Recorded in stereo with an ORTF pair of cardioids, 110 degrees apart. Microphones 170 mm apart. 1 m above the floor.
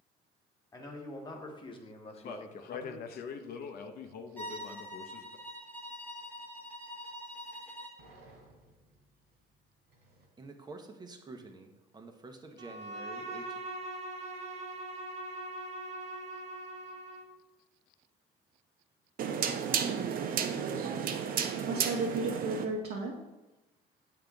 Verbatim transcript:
I know you will not refuse me unless you but think it right and necessary. Carried little Albie home with him on the horse's back. In the course of his scrutiny, on the first of January, eighteen... What's that repeat for the third time?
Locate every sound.
0.7 s a man speaking: 20° left, 1.6 m; by 3.2 s 75° left, 0.6 m
2.2 s a man speaking: 65° left, 0.7 m
4.4 s a violin: 10° left, 1.0 m
8.0 s a sliding door: 65° right, 2.0 m
10.4 s a man speaking: 25° right, 0.8 m
12.6 s a violin: 40° right, 0.9 m
19.2 s knocking: 55° right, 0.6 m
21.7 s a woman speaking: 65° right, 1.1 m